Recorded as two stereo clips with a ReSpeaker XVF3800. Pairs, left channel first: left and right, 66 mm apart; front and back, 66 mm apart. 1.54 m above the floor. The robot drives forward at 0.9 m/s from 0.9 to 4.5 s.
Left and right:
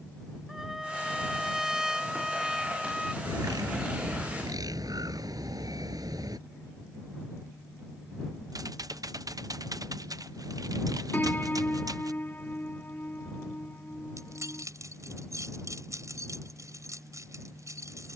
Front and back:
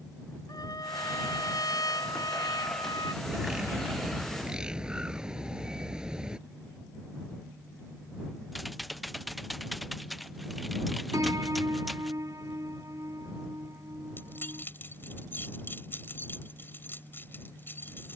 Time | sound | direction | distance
0.5 | a trumpet | 5° right | ?
3.2 | a bird | 100° right | ?
8.5 | typing on a keyboard | 90° right | ?
11.1 | a piano | 150° left | ?
14.2 | keys jangling | 55° right | ?